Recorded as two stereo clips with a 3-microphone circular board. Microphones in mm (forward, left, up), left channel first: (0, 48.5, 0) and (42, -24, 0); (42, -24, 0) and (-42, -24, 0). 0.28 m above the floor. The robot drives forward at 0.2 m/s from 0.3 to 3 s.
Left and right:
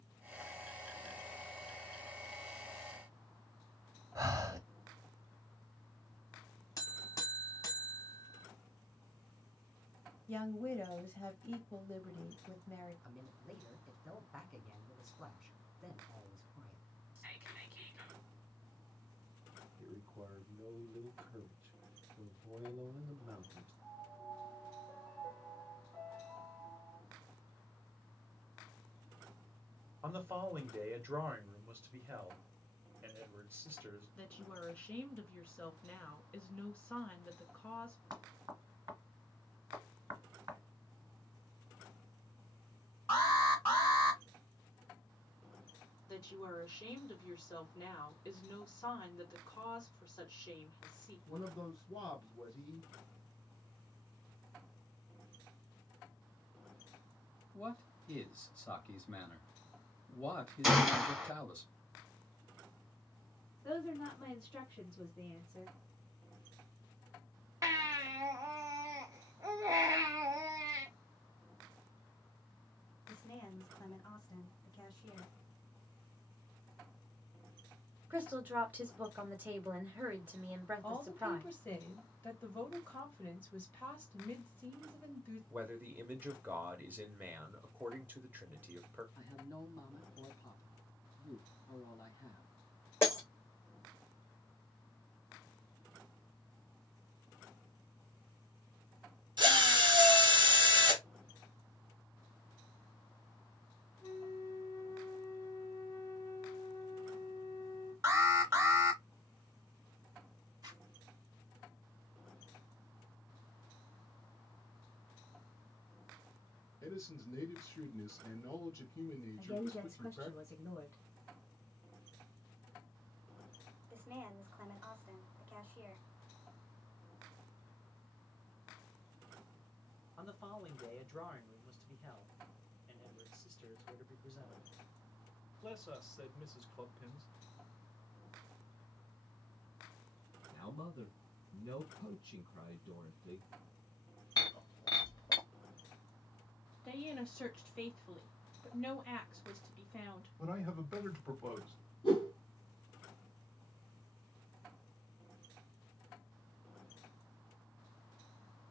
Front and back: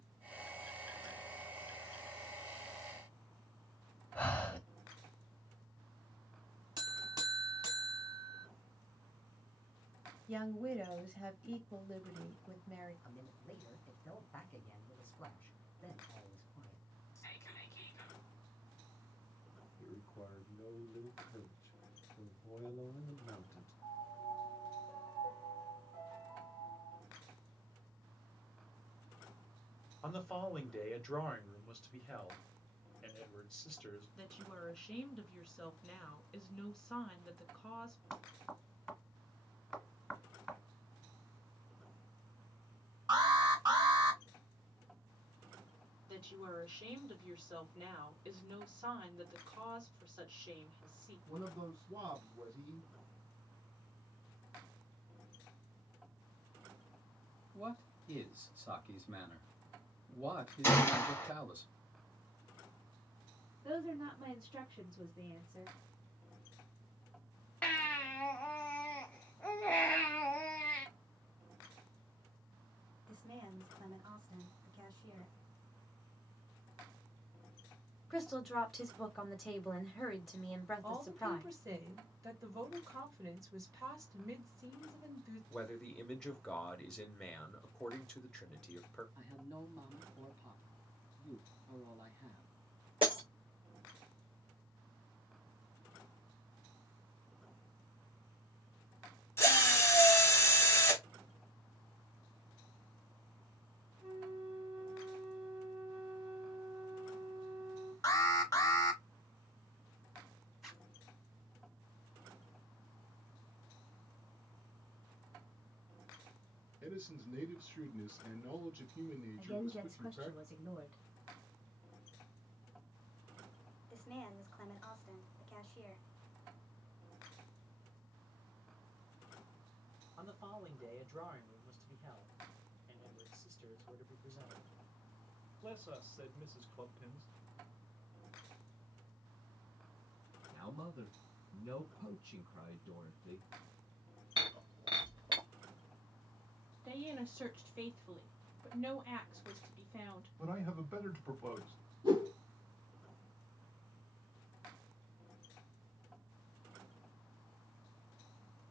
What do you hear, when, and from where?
4.2 s breathing: 65° right, 0.5 m
6.8 s a buzzer: 160° left, 1.0 m
10.3 s a woman speaking: 140° left, 1.0 m
13.0 s a man speaking: 15° left, 1.1 m
17.1 s whispering: 10° right, 1.1 m
19.8 s a man speaking: 20° right, 1.0 m
23.8 s a piano: 160° right, 1.4 m
30.0 s a man speaking: 70° right, 1.1 m
34.2 s a woman speaking: 80° left, 1.0 m
38.1 s knocking: 85° right, 1.6 m
43.1 s an alarm: straight behind, 3 m
46.1 s a woman speaking: 160° left, 2.5 m
51.3 s a man speaking: 145° left, 2 m
57.5 s a man speaking: 170° left, 1.2 m
60.6 s a gunshot: 15° left, 0.9 m
63.6 s a woman speaking: 170° left, 2 m
67.6 s a baby crying: 65° right, 0.9 m
73.1 s a woman speaking: 150° left, 3 m
78.1 s a woman speaking: 90° right, 0.9 m
80.8 s a woman speaking: 175° left, 1.5 m
85.5 s a man speaking: 65° right, 0.9 m
89.2 s a man speaking: 145° left, 1.5 m
93.0 s breaking glass: straight behind, 2 m
99.4 s a drill: 60° right, 0.8 m
104.0 s a flute: 125° left, 0.9 m
108.0 s an alarm: 25° right, 0.8 m
110.6 s a zipper: 90° right, 1.0 m
116.8 s a man speaking: 135° left, 1.9 m
119.4 s a woman speaking: 130° left, 1.3 m
123.9 s a woman speaking: 70° right, 1.1 m
130.2 s a man speaking: 165° right, 1.2 m
135.6 s a man speaking: 145° right, 1.0 m
140.5 s a man speaking: 145° left, 1.8 m
144.4 s breaking glass: 165° left, 1.4 m
146.8 s a woman speaking: straight behind, 1.2 m
150.4 s a man speaking: 130° right, 1.1 m
152.0 s a whoosh: 150° left, 2.0 m